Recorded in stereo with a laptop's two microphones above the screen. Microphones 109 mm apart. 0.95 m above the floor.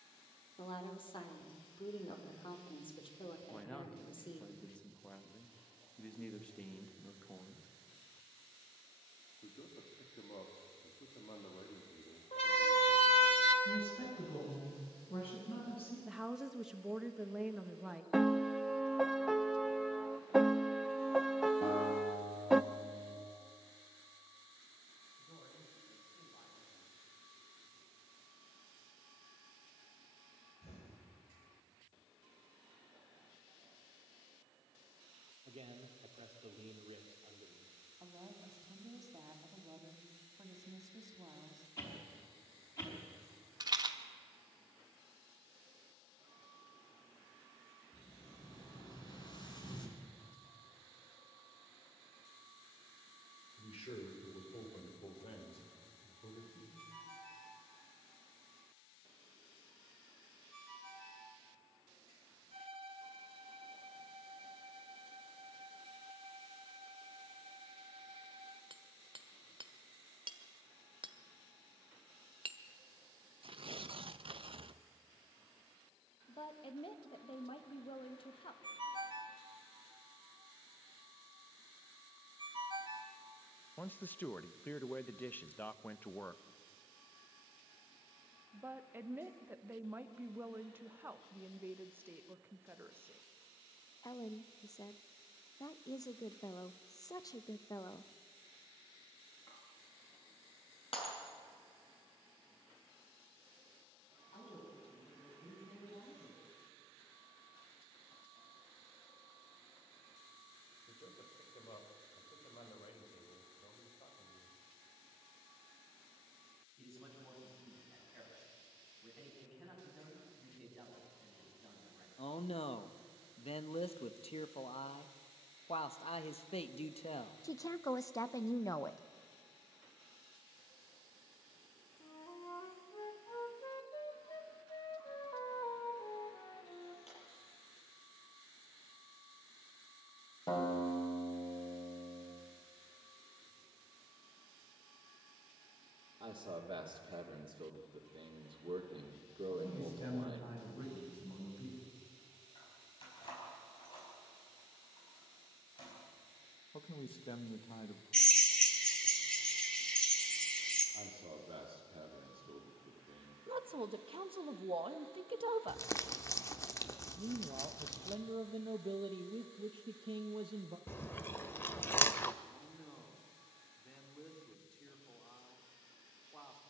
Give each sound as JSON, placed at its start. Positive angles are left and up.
{"t": 0.6, "sound": "a woman speaking", "side_deg": 55, "distance_m": 3.0}
{"t": 3.5, "sound": "a man speaking", "side_deg": 10, "distance_m": 1.1}
{"t": 9.4, "sound": "a man speaking", "side_deg": 60, "distance_m": 1.6}
{"t": 12.3, "sound": "a siren", "side_deg": 85, "distance_m": 3.5}
{"t": 13.7, "sound": "a woman speaking", "side_deg": 60, "distance_m": 10.0}
{"t": 16.1, "sound": "a woman speaking", "side_deg": -5, "distance_m": 1.4}
{"t": 18.1, "sound": "a piano", "side_deg": -5, "distance_m": 0.5}
{"t": 21.6, "sound": "a guitar", "side_deg": 80, "distance_m": 6.0}
{"t": 25.2, "sound": "a man speaking", "side_deg": 80, "distance_m": 5.5}
{"t": 30.6, "sound": "an explosion", "side_deg": 85, "distance_m": 3.5}
{"t": 35.5, "sound": "a man speaking", "side_deg": -85, "distance_m": 2.0}
{"t": 38.0, "sound": "a woman speaking", "side_deg": -35, "distance_m": 2.5}
{"t": 41.8, "sound": "a whoosh", "side_deg": 35, "distance_m": 5.5}
{"t": 43.6, "sound": "a rattle", "side_deg": -40, "distance_m": 1.5}
{"t": 47.9, "sound": "an explosion", "side_deg": 45, "distance_m": 3.0}
{"t": 53.6, "sound": "a man speaking", "side_deg": 65, "distance_m": 4.0}
{"t": 56.8, "sound": "a ringtone", "side_deg": 15, "distance_m": 9.0}
{"t": 62.5, "sound": "a violin", "side_deg": -65, "distance_m": 1.7}
{"t": 68.7, "sound": "hammering", "side_deg": -55, "distance_m": 1.1}
{"t": 73.4, "sound": "tearing paper", "side_deg": -60, "distance_m": 0.6}
{"t": 76.3, "sound": "a woman speaking", "side_deg": 55, "distance_m": 1.1}
{"t": 78.6, "sound": "a ringtone", "side_deg": -45, "distance_m": 2.5}
{"t": 83.8, "sound": "a man speaking", "side_deg": 15, "distance_m": 0.7}
{"t": 88.5, "sound": "a woman speaking", "side_deg": -20, "distance_m": 0.9}
{"t": 94.0, "sound": "a woman speaking", "side_deg": 35, "distance_m": 0.8}
{"t": 99.5, "sound": "a snare drum", "side_deg": 45, "distance_m": 6.0}
{"t": 100.9, "sound": "breaking glass", "side_deg": 60, "distance_m": 5.5}
{"t": 104.3, "sound": "a woman speaking", "side_deg": 80, "distance_m": 6.5}
{"t": 110.9, "sound": "a man speaking", "side_deg": 65, "distance_m": 3.5}
{"t": 116.8, "sound": "a man speaking", "side_deg": 0, "distance_m": 6.0}
{"t": 122.2, "sound": "a man speaking", "side_deg": 70, "distance_m": 0.9}
{"t": 127.4, "sound": "a woman speaking", "side_deg": 30, "distance_m": 0.5}
{"t": 132.0, "sound": "a flute", "side_deg": 45, "distance_m": 1.9}
{"t": 137.1, "sound": "a dropped coin", "side_deg": 85, "distance_m": 8.5}
{"t": 140.5, "sound": "a guitar", "side_deg": 45, "distance_m": 4.5}
{"t": 146.2, "sound": "a man speaking", "side_deg": -60, "distance_m": 2.0}
{"t": 149.5, "sound": "a man speaking", "side_deg": 65, "distance_m": 7.5}
{"t": 152.6, "sound": "keys jangling", "side_deg": 50, "distance_m": 5.0}
{"t": 156.7, "sound": "a man speaking", "side_deg": 60, "distance_m": 1.1}
{"t": 158.1, "sound": "a drill", "side_deg": 10, "distance_m": 1.9}
{"t": 160.9, "sound": "a man speaking", "side_deg": -70, "distance_m": 2.0}
{"t": 163.5, "sound": "a woman speaking", "side_deg": -60, "distance_m": 1.0}
{"t": 165.7, "sound": "crumpling", "side_deg": 30, "distance_m": 0.7}
{"t": 167.2, "sound": "a man speaking", "side_deg": -55, "distance_m": 0.9}
{"t": 170.9, "sound": "chewing", "side_deg": 20, "distance_m": 0.7}
{"t": 172.4, "sound": "a man speaking", "side_deg": 10, "distance_m": 2.0}